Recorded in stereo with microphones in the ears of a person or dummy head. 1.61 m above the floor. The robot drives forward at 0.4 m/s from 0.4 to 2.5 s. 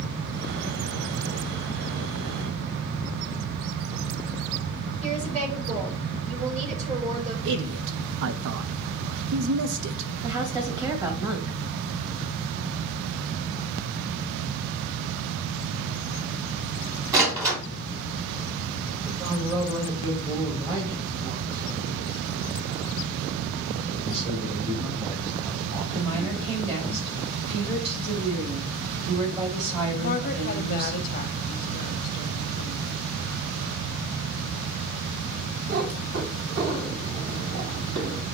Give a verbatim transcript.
Here's a bag of gold. You will need it to reward the idiot, I thought. He's missed it. The house doesn't care about Monk. I'm rather in a good woman right now. The miner came next, fever to delirium, lured by the siren. Margaret had a bad attack.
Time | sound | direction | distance
5.0 | a woman speaking | 40° right (ahead or behind) | 5 m
7.5 | a man speaking | 65° right (ahead or behind) | 0.6 m
10.2 | a woman speaking | 15° right (ahead or behind) | 1.7 m
17.1 | a door slam | 20° right (ahead or behind) | 3 m
19.1 | a man speaking | 20° right (ahead or behind) | 2.5 m
24.0 | a man speaking | 40° right (ahead or behind) | 5 m
25.9 | a woman speaking | 35° right (ahead or behind) | 4 m
30.0 | a woman speaking | 50° left (ahead or behind) | 0.6 m
35.7 | a cat meowing | 50° right (ahead or behind) | 2.5 m